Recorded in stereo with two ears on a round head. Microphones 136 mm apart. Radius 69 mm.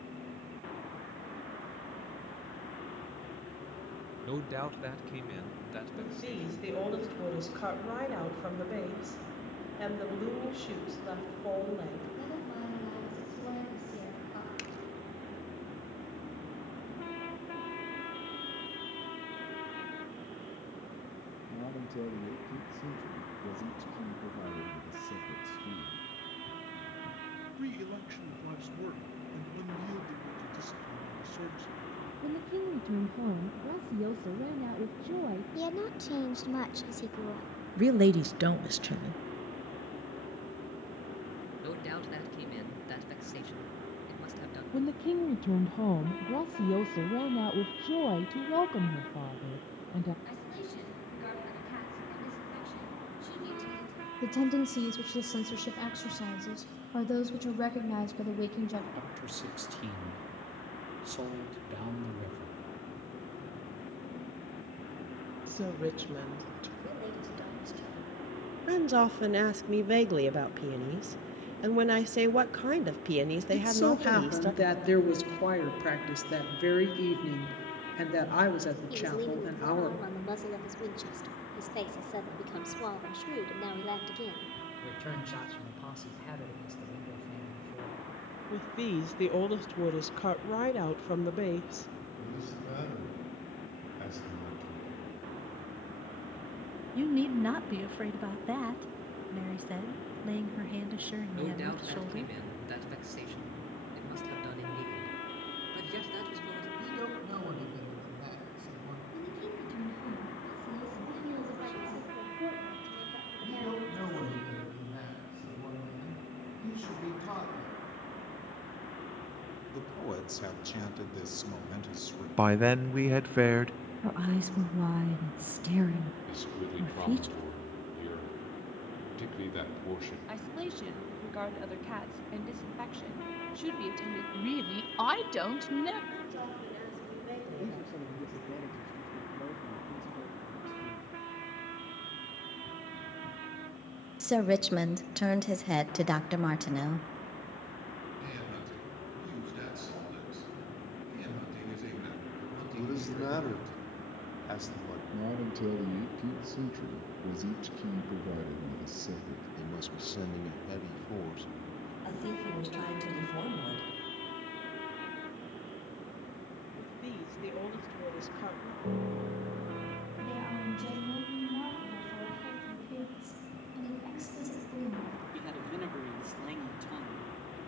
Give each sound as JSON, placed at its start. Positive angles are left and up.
{"t": 4.2, "sound": "a man speaking", "side_deg": -30, "distance_m": 0.7}
{"t": 6.0, "sound": "a woman speaking", "side_deg": 0, "distance_m": 6.0}
{"t": 12.2, "sound": "a woman speaking", "side_deg": 30, "distance_m": 4.5}
{"t": 14.6, "sound": "a finger snap", "side_deg": 65, "distance_m": 3.5}
{"t": 21.5, "sound": "a man speaking", "side_deg": 45, "distance_m": 1.2}
{"t": 27.6, "sound": "a man speaking", "side_deg": -75, "distance_m": 1.6}
{"t": 32.2, "sound": "a woman speaking", "side_deg": -60, "distance_m": 0.8}
{"t": 35.5, "sound": "a woman speaking", "side_deg": 25, "distance_m": 0.8}
{"t": 37.8, "sound": "a woman speaking", "side_deg": -75, "distance_m": 0.8}
{"t": 41.6, "sound": "a man speaking", "side_deg": 75, "distance_m": 1.7}
{"t": 44.7, "sound": "a woman speaking", "side_deg": 30, "distance_m": 0.5}
{"t": 50.2, "sound": "a woman speaking", "side_deg": 65, "distance_m": 9.0}
{"t": 54.2, "sound": "a woman speaking", "side_deg": 25, "distance_m": 1.7}
{"t": 59.0, "sound": "a man speaking", "side_deg": -45, "distance_m": 2.5}
{"t": 65.5, "sound": "a woman speaking", "side_deg": -15, "distance_m": 1.5}
{"t": 66.8, "sound": "a woman speaking", "side_deg": -60, "distance_m": 5.0}
{"t": 68.7, "sound": "a woman speaking", "side_deg": -50, "distance_m": 0.7}
{"t": 73.5, "sound": "a woman speaking", "side_deg": 60, "distance_m": 2.5}
{"t": 78.9, "sound": "a woman speaking", "side_deg": 30, "distance_m": 2.5}
{"t": 84.8, "sound": "a man speaking", "side_deg": 5, "distance_m": 4.5}
{"t": 88.5, "sound": "a woman speaking", "side_deg": 40, "distance_m": 0.8}
{"t": 92.2, "sound": "a man speaking", "side_deg": 50, "distance_m": 5.0}
{"t": 97.0, "sound": "a woman speaking", "side_deg": -10, "distance_m": 1.5}
{"t": 101.3, "sound": "a man speaking", "side_deg": -75, "distance_m": 3.5}
{"t": 106.8, "sound": "a man speaking", "side_deg": -40, "distance_m": 6.0}
{"t": 109.1, "sound": "a woman speaking", "side_deg": 60, "distance_m": 8.5}
{"t": 111.0, "sound": "a woman speaking", "side_deg": -55, "distance_m": 3.5}
{"t": 113.4, "sound": "a man speaking", "side_deg": 10, "distance_m": 7.0}
{"t": 119.7, "sound": "a man speaking", "side_deg": 30, "distance_m": 1.9}
{"t": 122.4, "sound": "a man speaking", "side_deg": -10, "distance_m": 0.5}
{"t": 124.0, "sound": "a woman speaking", "side_deg": -10, "distance_m": 1.1}
{"t": 126.3, "sound": "a man speaking", "side_deg": 35, "distance_m": 4.0}
{"t": 130.3, "sound": "a woman speaking", "side_deg": -5, "distance_m": 2.0}
{"t": 134.3, "sound": "a woman speaking", "side_deg": 5, "distance_m": 0.9}
{"t": 136.1, "sound": "a woman speaking", "side_deg": -55, "distance_m": 5.5}
{"t": 137.6, "sound": "a man speaking", "side_deg": 20, "distance_m": 1.5}
{"t": 144.2, "sound": "a woman speaking", "side_deg": -5, "distance_m": 1.0}
{"t": 148.2, "sound": "a man speaking", "side_deg": -60, "distance_m": 9.0}
{"t": 152.8, "sound": "a man speaking", "side_deg": 25, "distance_m": 2.5}
{"t": 155.1, "sound": "a man speaking", "side_deg": -60, "distance_m": 1.8}
{"t": 159.6, "sound": "a man speaking", "side_deg": 30, "distance_m": 1.1}
{"t": 162.0, "sound": "a woman speaking", "side_deg": 40, "distance_m": 8.0}
{"t": 166.8, "sound": "a woman speaking", "side_deg": 55, "distance_m": 2.5}
{"t": 168.8, "sound": "a piano", "side_deg": -55, "distance_m": 1.2}
{"t": 170.2, "sound": "a woman speaking", "side_deg": -5, "distance_m": 8.0}
{"t": 175.3, "sound": "a man speaking", "side_deg": -10, "distance_m": 3.0}